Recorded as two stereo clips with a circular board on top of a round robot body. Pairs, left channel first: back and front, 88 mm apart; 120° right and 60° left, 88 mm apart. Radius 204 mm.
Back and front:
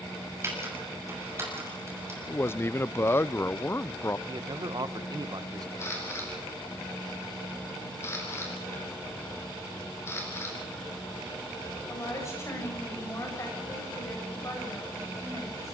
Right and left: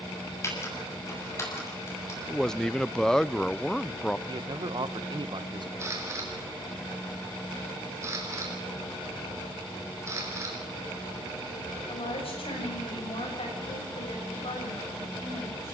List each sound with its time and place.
0.4 s typing on a keyboard: 60° right, 6.5 m
2.3 s a man speaking: 160° left, 0.6 m
4.3 s a man speaking: 35° left, 1.2 m
5.8 s a camera shutter: 120° left, 5.5 m
11.9 s a woman speaking: 120° right, 7 m